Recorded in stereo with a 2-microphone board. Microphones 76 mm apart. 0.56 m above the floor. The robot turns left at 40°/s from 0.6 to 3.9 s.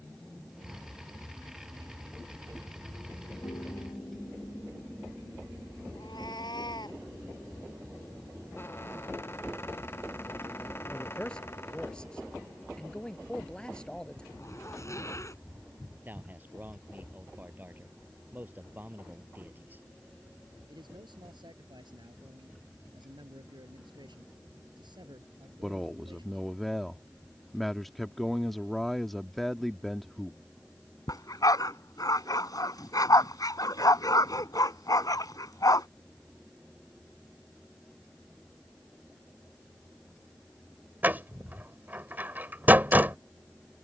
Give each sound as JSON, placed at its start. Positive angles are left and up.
{"t": 3.4, "sound": "a piano", "side_deg": 70}
{"t": 6.0, "sound": "a cat meowing", "side_deg": 70}
{"t": 8.6, "sound": "a squeak", "side_deg": 30}
{"t": 10.9, "sound": "a man speaking", "side_deg": 10}
{"t": 14.4, "sound": "a zipper", "side_deg": 40}
{"t": 16.0, "sound": "a man speaking", "side_deg": -25}
{"t": 20.7, "sound": "a man speaking", "side_deg": -80}
{"t": 25.6, "sound": "a man speaking", "side_deg": 0}
{"t": 31.1, "sound": "a dog barking", "side_deg": 55}
{"t": 41.0, "sound": "a door slam", "side_deg": -25}